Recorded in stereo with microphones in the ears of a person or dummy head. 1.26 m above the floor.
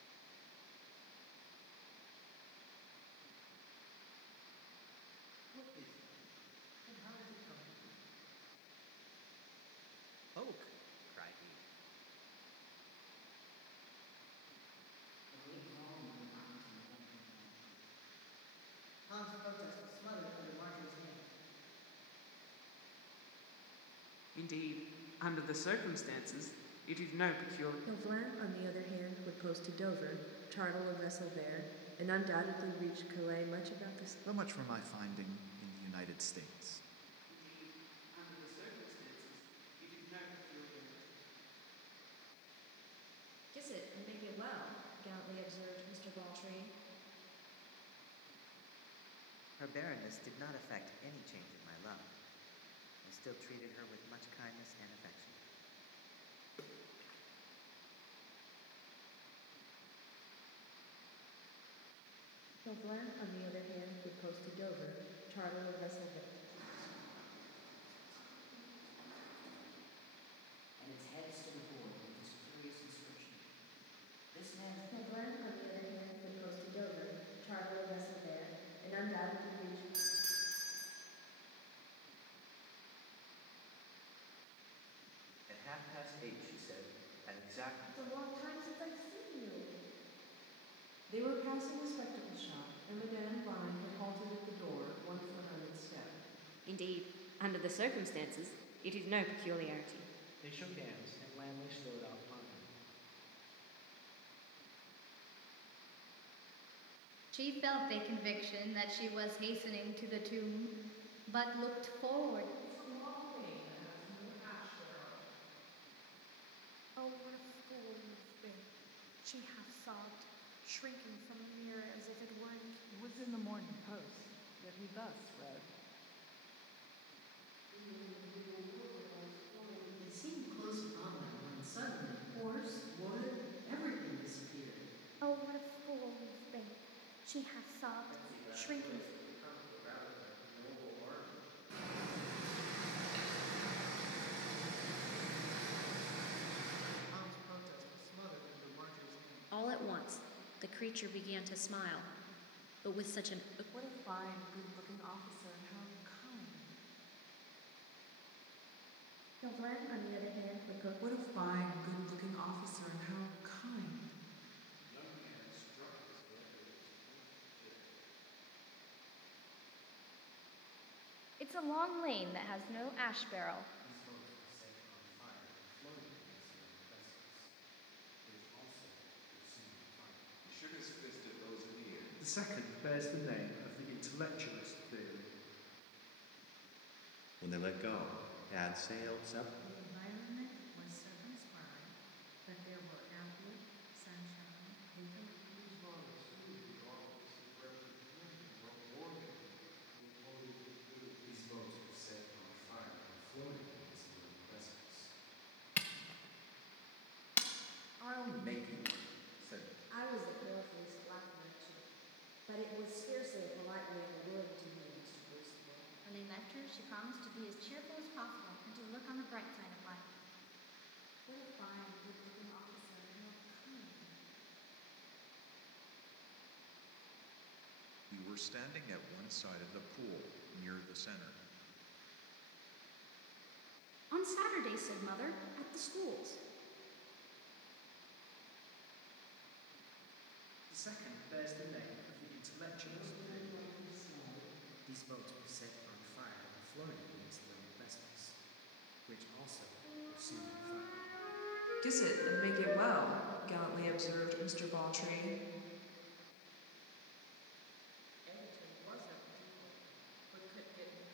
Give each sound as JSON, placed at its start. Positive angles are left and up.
{"t": 5.5, "sound": "a man speaking", "side_deg": -20, "distance_m": 1.5}
{"t": 10.3, "sound": "a man speaking", "side_deg": -80, "distance_m": 0.5}
{"t": 15.3, "sound": "a man speaking", "side_deg": 30, "distance_m": 3.0}
{"t": 19.1, "sound": "a man speaking", "side_deg": 75, "distance_m": 3.0}
{"t": 24.4, "sound": "a woman speaking", "side_deg": 60, "distance_m": 0.8}
{"t": 27.9, "sound": "a woman speaking", "side_deg": -55, "distance_m": 0.9}
{"t": 34.2, "sound": "a man speaking", "side_deg": -75, "distance_m": 0.6}
{"t": 37.3, "sound": "a woman speaking", "side_deg": -60, "distance_m": 2.5}
{"t": 43.5, "sound": "a woman speaking", "side_deg": -35, "distance_m": 1.0}
{"t": 49.6, "sound": "a man speaking", "side_deg": 55, "distance_m": 0.6}
{"t": 56.6, "sound": "a splash", "side_deg": 5, "distance_m": 0.8}
{"t": 62.6, "sound": "a woman speaking", "side_deg": 35, "distance_m": 1.1}
{"t": 66.3, "sound": "a sliding door", "side_deg": -65, "distance_m": 4.5}
{"t": 70.8, "sound": "a man speaking", "side_deg": 25, "distance_m": 2.5}
{"t": 74.9, "sound": "a woman speaking", "side_deg": 35, "distance_m": 2.0}
{"t": 79.9, "sound": "a doorbell", "side_deg": -30, "distance_m": 2.0}
{"t": 85.5, "sound": "a man speaking", "side_deg": -20, "distance_m": 1.5}
{"t": 87.9, "sound": "a woman speaking", "side_deg": 5, "distance_m": 2.0}
{"t": 91.1, "sound": "a woman speaking", "side_deg": -40, "distance_m": 1.8}
{"t": 96.7, "sound": "a woman speaking", "side_deg": -45, "distance_m": 0.6}
{"t": 100.4, "sound": "a man speaking", "side_deg": 0, "distance_m": 1.2}
{"t": 107.3, "sound": "a woman speaking", "side_deg": -40, "distance_m": 0.8}
{"t": 112.6, "sound": "a woman speaking", "side_deg": -15, "distance_m": 5.0}
{"t": 117.0, "sound": "a woman speaking", "side_deg": -75, "distance_m": 0.8}
{"t": 122.9, "sound": "a woman speaking", "side_deg": 0, "distance_m": 0.5}
{"t": 127.7, "sound": "a woman speaking", "side_deg": -50, "distance_m": 4.5}
{"t": 130.0, "sound": "a woman speaking", "side_deg": -40, "distance_m": 2.5}
{"t": 135.2, "sound": "a woman speaking", "side_deg": -60, "distance_m": 0.6}
{"t": 138.1, "sound": "a man speaking", "side_deg": -75, "distance_m": 1.9}
{"t": 141.7, "sound": "boiling", "side_deg": -70, "distance_m": 3.5}
{"t": 147.1, "sound": "a man speaking", "side_deg": -75, "distance_m": 1.3}
{"t": 149.5, "sound": "a woman speaking", "side_deg": 40, "distance_m": 0.6}
{"t": 153.7, "sound": "a woman speaking", "side_deg": -10, "distance_m": 1.3}
{"t": 159.4, "sound": "a woman speaking", "side_deg": -70, "distance_m": 1.1}
{"t": 161.0, "sound": "a woman speaking", "side_deg": -70, "distance_m": 1.5}
{"t": 164.8, "sound": "a man speaking", "side_deg": 60, "distance_m": 3.5}
{"t": 171.4, "sound": "a woman speaking", "side_deg": 10, "distance_m": 0.5}
{"t": 173.8, "sound": "a man speaking", "side_deg": 5, "distance_m": 2.0}
{"t": 180.4, "sound": "a man speaking", "side_deg": 30, "distance_m": 1.9}
{"t": 182.2, "sound": "a man speaking", "side_deg": 45, "distance_m": 1.0}
{"t": 187.4, "sound": "a man speaking", "side_deg": 40, "distance_m": 0.6}
{"t": 189.6, "sound": "a woman speaking", "side_deg": -65, "distance_m": 1.4}
{"t": 195.4, "sound": "a man speaking", "side_deg": -20, "distance_m": 3.0}
{"t": 201.2, "sound": "a man speaking", "side_deg": 50, "distance_m": 4.0}
{"t": 205.8, "sound": "a camera shutter", "side_deg": 15, "distance_m": 0.7}
{"t": 208.0, "sound": "a man speaking", "side_deg": -15, "distance_m": 1.2}
{"t": 209.9, "sound": "a woman speaking", "side_deg": -55, "distance_m": 1.1}
{"t": 216.1, "sound": "a woman speaking", "side_deg": 0, "distance_m": 1.6}
{"t": 221.3, "sound": "a woman speaking", "side_deg": 30, "distance_m": 1.7}
{"t": 228.1, "sound": "a man speaking", "side_deg": -75, "distance_m": 0.7}
{"t": 234.1, "sound": "a woman speaking", "side_deg": -45, "distance_m": 0.6}
{"t": 240.7, "sound": "a man speaking", "side_deg": -60, "distance_m": 1.8}
{"t": 242.7, "sound": "a woman speaking", "side_deg": 40, "distance_m": 3.0}
{"t": 244.9, "sound": "a man speaking", "side_deg": -55, "distance_m": 1.1}
{"t": 249.8, "sound": "a flute", "side_deg": 5, "distance_m": 2.5}
{"t": 251.8, "sound": "a woman speaking", "side_deg": 80, "distance_m": 1.4}
{"t": 258.3, "sound": "a woman speaking", "side_deg": -60, "distance_m": 2.0}